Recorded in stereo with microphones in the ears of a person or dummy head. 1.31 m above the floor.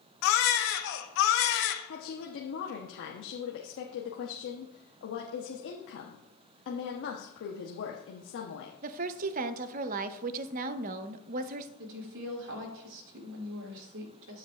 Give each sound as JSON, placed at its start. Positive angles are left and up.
{"t": 0.2, "sound": "a baby crying", "side_deg": 65, "distance_m": 0.7}
{"t": 1.9, "sound": "a woman speaking", "side_deg": 60, "distance_m": 0.9}
{"t": 8.8, "sound": "a woman speaking", "side_deg": -40, "distance_m": 0.6}
{"t": 11.8, "sound": "a woman speaking", "side_deg": -60, "distance_m": 2.0}